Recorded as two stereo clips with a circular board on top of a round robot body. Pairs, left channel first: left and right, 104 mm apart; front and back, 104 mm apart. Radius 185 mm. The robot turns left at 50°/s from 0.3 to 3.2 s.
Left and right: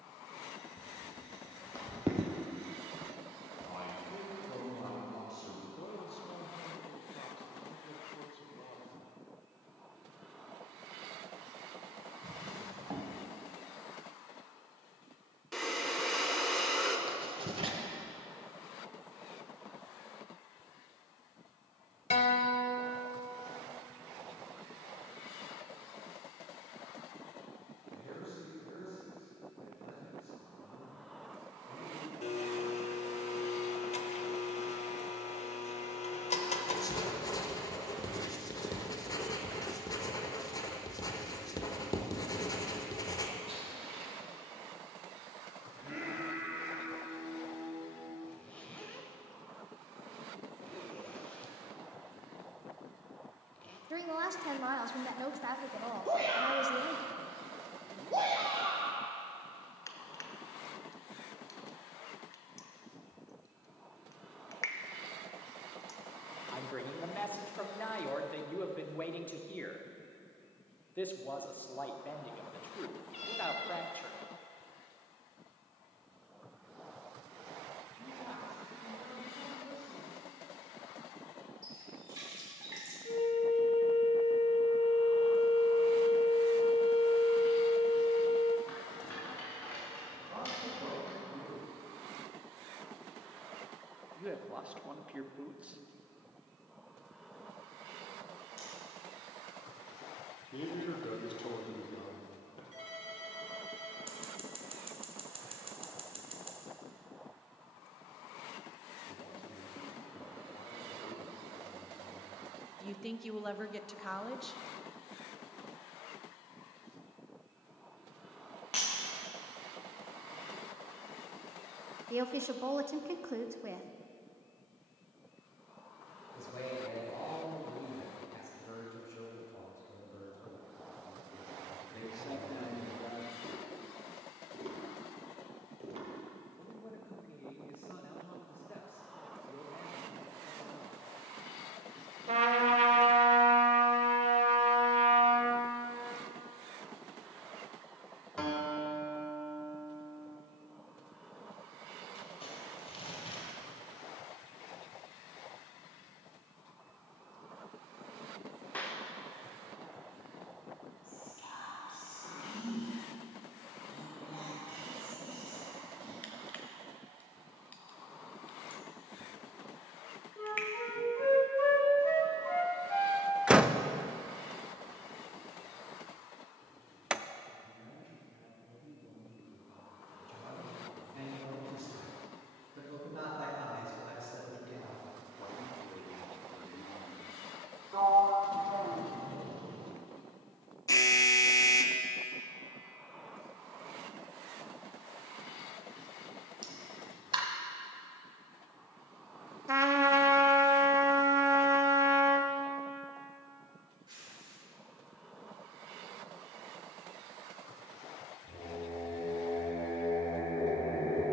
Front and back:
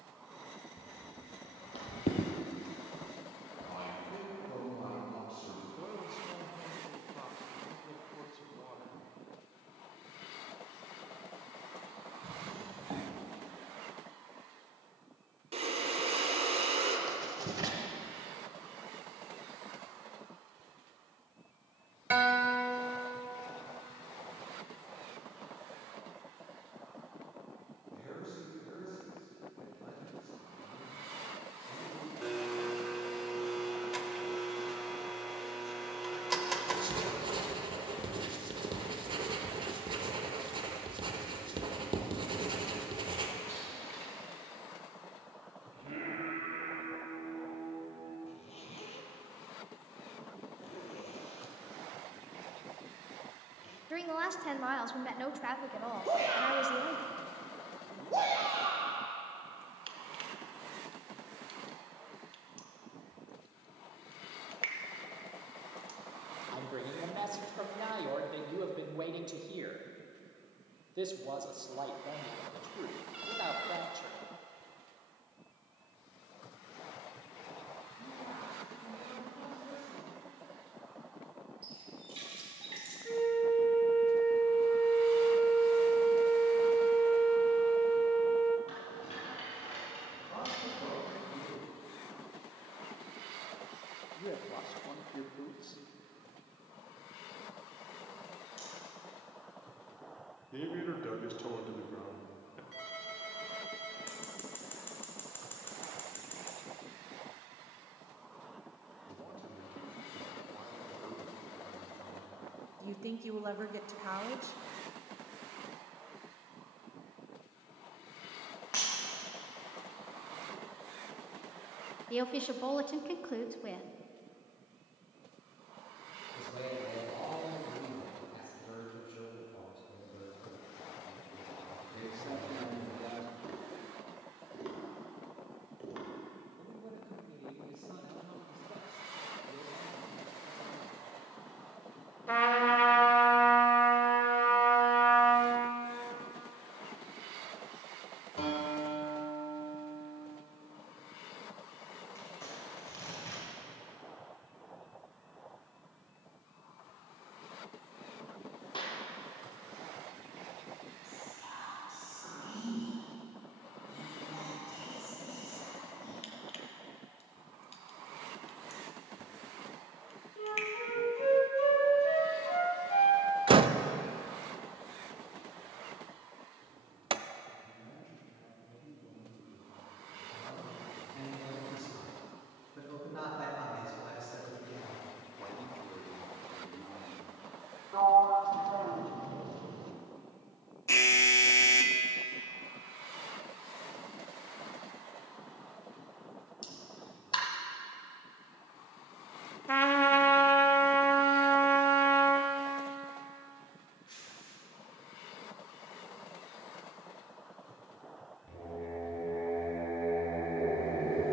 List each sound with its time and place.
0.8 s footsteps: 105° left, 1.9 m; by 3.7 s 145° right, 2 m
3.6 s a man speaking: 40° left, 3 m
5.8 s a man speaking: 85° left, 1.8 m
12.2 s a drawer: 140° right, 1.2 m
15.5 s breathing: straight behind, 1.3 m
17.1 s writing: 125° right, 1.4 m
22.1 s a guitar: 105° left, 0.9 m
27.9 s a man speaking: 85° left, 3.5 m
32.2 s a blender: 90° left, 0.8 m
36.7 s writing: 145° left, 1.2 m
43.5 s an explosion: 65° right, 4.5 m
45.7 s singing: 160° right, 1.9 m
48.3 s a zipper: 10° left, 1.0 m
53.9 s a woman speaking: 100° right, 0.9 m
56.0 s a shout: 130° right, 1.2 m
59.9 s crushing: 150° left, 0.9 m
66.5 s a man speaking: 160° left, 1.2 m
73.1 s a cat meowing: 100° left, 0.7 m
78.0 s a woman speaking: 25° left, 3.5 m
81.6 s a running tap: 145° right, 2.5 m
83.0 s a flute: 75° left, 0.6 m
88.7 s a rattle: 25° left, 4.5 m
90.1 s a man speaking: 45° right, 3.5 m
94.2 s a man speaking: 15° right, 1.1 m
98.6 s scissors: 25° left, 3.5 m
100.5 s a man speaking: 75° left, 1.9 m
102.7 s a ringtone: 85° right, 4 m
104.1 s scissors: 70° right, 1.5 m
109.0 s a man speaking: 110° left, 2 m
112.8 s a woman speaking: 175° left, 0.8 m
118.7 s breaking glass: 60° left, 4 m
122.1 s a woman speaking: 60° right, 0.8 m
126.3 s a man speaking: 30° left, 3.5 m
131.9 s a man speaking: 135° left, 1.8 m
133.4 s tapping: 100° right, 2.5 m
136.6 s a man speaking: 160° left, 1.5 m
142.3 s a trumpet: 75° right, 1.0 m
148.4 s a guitar: 10° left, 2.0 m
152.2 s crumpling: 65° left, 2 m
158.7 s a clap: 20° left, 1.7 m
161.0 s whispering: 60° left, 2.5 m
166.2 s crushing: 15° left, 1.0 m
170.4 s a flute: 20° left, 1.0 m
173.5 s a door slam: 170° right, 0.6 m
177.5 s a man speaking: 60° right, 4.5 m
180.3 s a man speaking: 80° right, 4 m
185.4 s a man speaking: 85° left, 1.7 m
187.9 s a sliding door: 130° right, 0.6 m
190.9 s an alarm: 50° left, 1.0 m
196.6 s a pop: 45° right, 1.0 m
199.7 s a trumpet: 50° right, 0.9 m
204.1 s tearing paper: 45° right, 3.5 m
208.5 s singing: 70° left, 4.5 m